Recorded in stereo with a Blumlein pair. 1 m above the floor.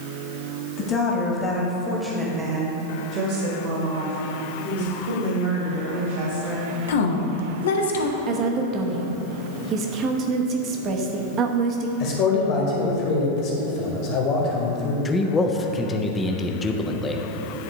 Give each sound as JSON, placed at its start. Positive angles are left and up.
{"t": 0.8, "sound": "a woman speaking", "azimuth_deg": 30, "distance_m": 1.6}
{"t": 6.9, "sound": "a woman speaking", "azimuth_deg": 60, "distance_m": 0.9}
{"t": 8.3, "sound": "a woman speaking", "azimuth_deg": -30, "distance_m": 0.9}
{"t": 12.0, "sound": "a man speaking", "azimuth_deg": 40, "distance_m": 1.7}
{"t": 15.1, "sound": "a man speaking", "azimuth_deg": 15, "distance_m": 0.6}